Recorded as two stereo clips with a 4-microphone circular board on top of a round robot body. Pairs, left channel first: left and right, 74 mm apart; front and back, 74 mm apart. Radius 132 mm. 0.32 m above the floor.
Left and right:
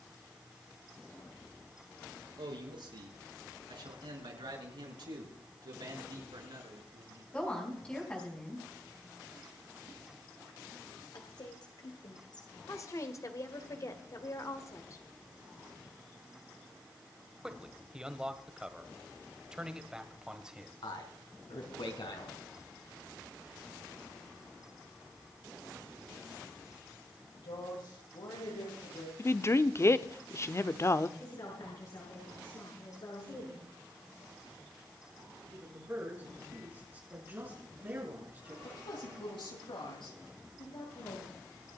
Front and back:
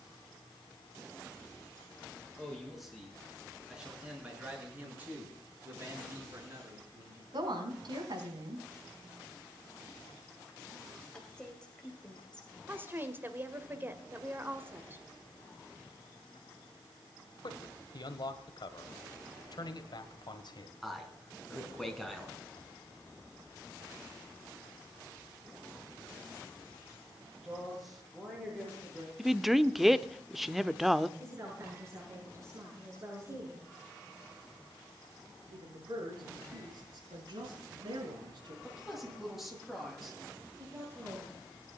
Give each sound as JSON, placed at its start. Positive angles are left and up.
{"t": 2.4, "sound": "a man speaking", "azimuth_deg": -85, "distance_m": 6.0}
{"t": 7.3, "sound": "a woman speaking", "azimuth_deg": 165, "distance_m": 5.0}
{"t": 11.1, "sound": "a woman speaking", "azimuth_deg": 75, "distance_m": 2.5}
{"t": 12.7, "sound": "a woman speaking", "azimuth_deg": 125, "distance_m": 2.0}
{"t": 17.4, "sound": "a man speaking", "azimuth_deg": -10, "distance_m": 1.9}
{"t": 20.8, "sound": "a man speaking", "azimuth_deg": 90, "distance_m": 4.5}
{"t": 27.4, "sound": "a woman speaking", "azimuth_deg": 90, "distance_m": 8.5}
{"t": 29.2, "sound": "a woman speaking", "azimuth_deg": 95, "distance_m": 1.0}
{"t": 31.2, "sound": "a woman speaking", "azimuth_deg": 130, "distance_m": 7.5}
{"t": 35.5, "sound": "a man speaking", "azimuth_deg": -150, "distance_m": 6.5}
{"t": 38.6, "sound": "a woman speaking", "azimuth_deg": 95, "distance_m": 8.0}
{"t": 40.6, "sound": "a woman speaking", "azimuth_deg": 120, "distance_m": 7.5}